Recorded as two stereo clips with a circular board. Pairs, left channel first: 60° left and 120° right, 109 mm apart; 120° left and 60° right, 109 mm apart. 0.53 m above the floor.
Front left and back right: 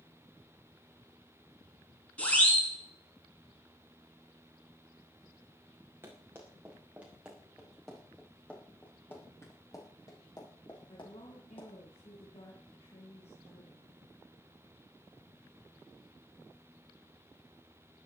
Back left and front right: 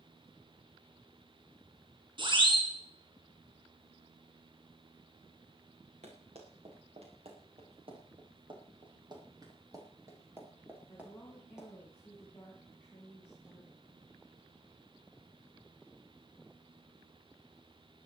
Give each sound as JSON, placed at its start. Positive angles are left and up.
{"t": 2.2, "sound": "a siren", "azimuth_deg": -20, "distance_m": 4.5}
{"t": 6.0, "sound": "running footsteps", "azimuth_deg": -50, "distance_m": 7.0}
{"t": 10.9, "sound": "a woman speaking", "azimuth_deg": 40, "distance_m": 4.0}